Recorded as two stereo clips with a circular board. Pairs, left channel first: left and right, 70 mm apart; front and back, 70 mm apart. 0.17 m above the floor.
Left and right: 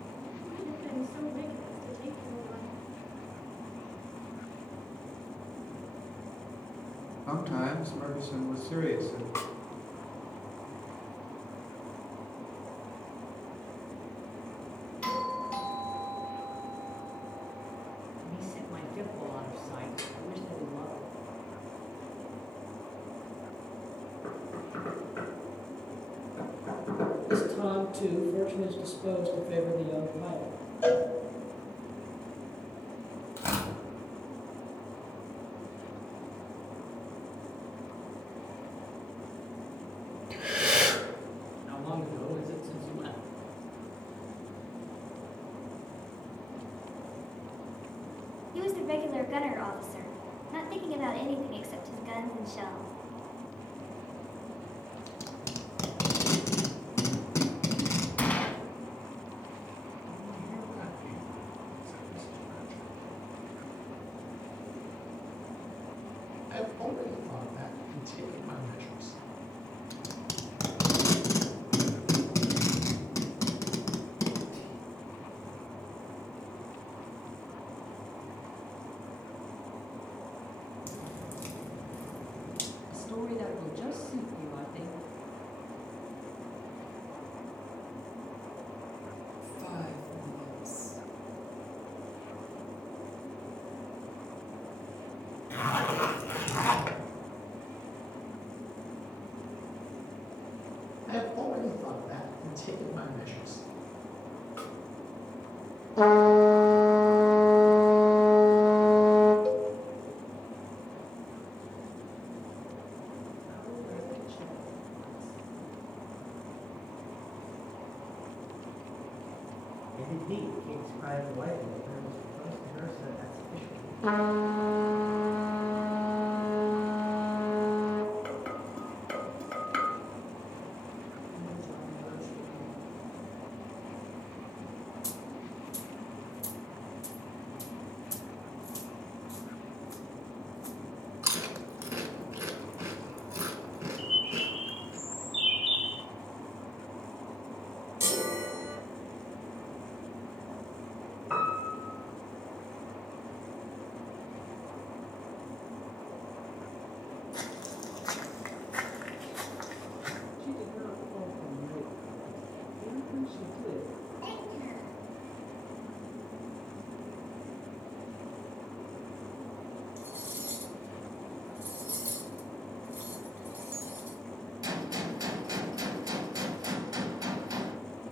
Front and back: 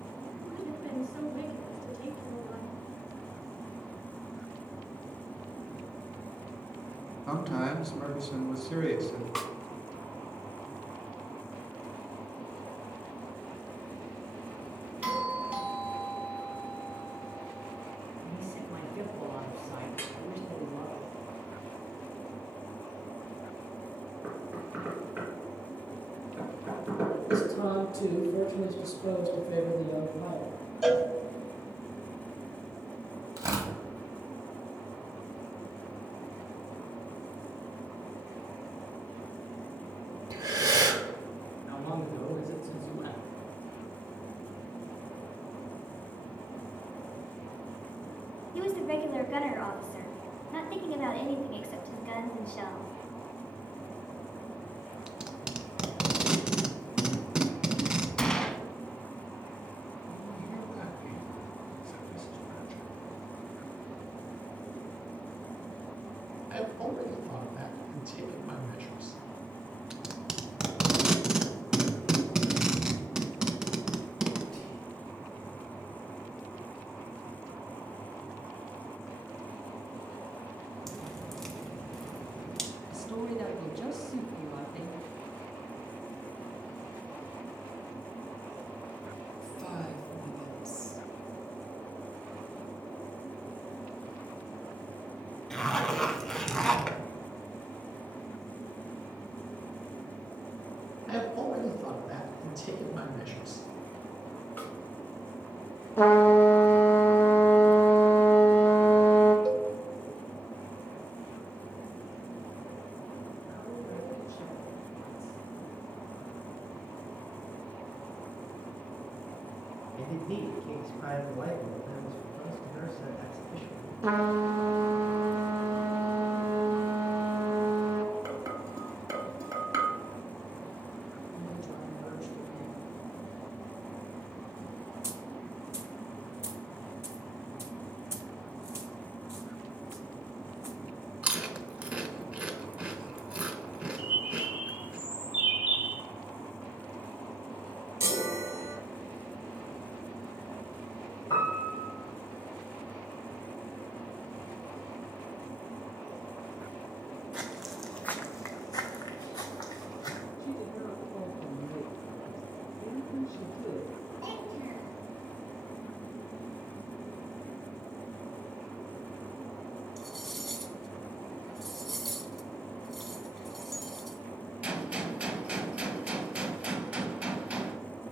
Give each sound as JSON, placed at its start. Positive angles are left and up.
{"t": 0.4, "sound": "a woman speaking", "azimuth_deg": -145, "distance_m": 1.4}
{"t": 7.3, "sound": "a man speaking", "azimuth_deg": 80, "distance_m": 1.2}
{"t": 9.3, "sound": "a snare drum", "azimuth_deg": 85, "distance_m": 0.5}
{"t": 15.0, "sound": "a doorbell", "azimuth_deg": 140, "distance_m": 2.5}
{"t": 18.2, "sound": "a man speaking", "azimuth_deg": -160, "distance_m": 1.2}
{"t": 19.9, "sound": "dripping", "azimuth_deg": 60, "distance_m": 0.8}
{"t": 24.2, "sound": "knocking", "azimuth_deg": 120, "distance_m": 2.5}
{"t": 27.3, "sound": "a man speaking", "azimuth_deg": 0, "distance_m": 2.5}
{"t": 30.8, "sound": "a cowbell", "azimuth_deg": 105, "distance_m": 0.8}
{"t": 33.4, "sound": "tearing paper", "azimuth_deg": 140, "distance_m": 1.5}
{"t": 40.3, "sound": "breathing", "azimuth_deg": -160, "distance_m": 1.1}
{"t": 41.7, "sound": "a man speaking", "azimuth_deg": 20, "distance_m": 1.8}
{"t": 48.5, "sound": "a woman speaking", "azimuth_deg": 0, "distance_m": 1.0}
{"t": 55.1, "sound": "tape being pulled", "azimuth_deg": 105, "distance_m": 0.5}
{"t": 58.2, "sound": "a gunshot", "azimuth_deg": 65, "distance_m": 0.5}
{"t": 60.1, "sound": "a man speaking", "azimuth_deg": 60, "distance_m": 1.7}
{"t": 66.5, "sound": "a man speaking", "azimuth_deg": -135, "distance_m": 1.4}
{"t": 69.9, "sound": "tape being pulled", "azimuth_deg": 100, "distance_m": 0.6}
{"t": 74.5, "sound": "whispering", "azimuth_deg": 75, "distance_m": 2.5}
{"t": 80.9, "sound": "dripping", "azimuth_deg": 80, "distance_m": 1.0}
{"t": 82.9, "sound": "a woman speaking", "azimuth_deg": 110, "distance_m": 1.0}
{"t": 89.4, "sound": "a woman speaking", "azimuth_deg": 75, "distance_m": 1.8}
{"t": 95.5, "sound": "a zipper", "azimuth_deg": 75, "distance_m": 0.7}
{"t": 101.1, "sound": "a man speaking", "azimuth_deg": 85, "distance_m": 1.7}
{"t": 104.6, "sound": "a snare drum", "azimuth_deg": 50, "distance_m": 1.3}
{"t": 106.0, "sound": "a trumpet", "azimuth_deg": 60, "distance_m": 1.0}
{"t": 109.5, "sound": "a cowbell", "azimuth_deg": 170, "distance_m": 0.8}
{"t": 113.5, "sound": "a woman speaking", "azimuth_deg": 25, "distance_m": 2.0}
{"t": 120.0, "sound": "a man speaking", "azimuth_deg": -50, "distance_m": 1.7}
{"t": 124.0, "sound": "a trumpet", "azimuth_deg": 140, "distance_m": 0.9}
{"t": 128.2, "sound": "dishes clattering", "azimuth_deg": 160, "distance_m": 1.4}
{"t": 131.3, "sound": "a woman speaking", "azimuth_deg": 100, "distance_m": 2.5}
{"t": 135.0, "sound": "a dropped coin", "azimuth_deg": 130, "distance_m": 0.6}
{"t": 141.2, "sound": "chewing", "azimuth_deg": -120, "distance_m": 0.8}
{"t": 144.0, "sound": "a bird", "azimuth_deg": 180, "distance_m": 0.9}
{"t": 148.0, "sound": "a chime", "azimuth_deg": -140, "distance_m": 1.2}
{"t": 151.3, "sound": "a piano", "azimuth_deg": 0, "distance_m": 2.5}
{"t": 157.3, "sound": "footsteps", "azimuth_deg": 105, "distance_m": 0.8}
{"t": 160.4, "sound": "a woman speaking", "azimuth_deg": -10, "distance_m": 2.0}
{"t": 164.2, "sound": "a child speaking", "azimuth_deg": 140, "distance_m": 1.7}
{"t": 170.0, "sound": "cutlery clinking", "azimuth_deg": -85, "distance_m": 0.7}
{"t": 174.6, "sound": "a gunshot", "azimuth_deg": -115, "distance_m": 0.7}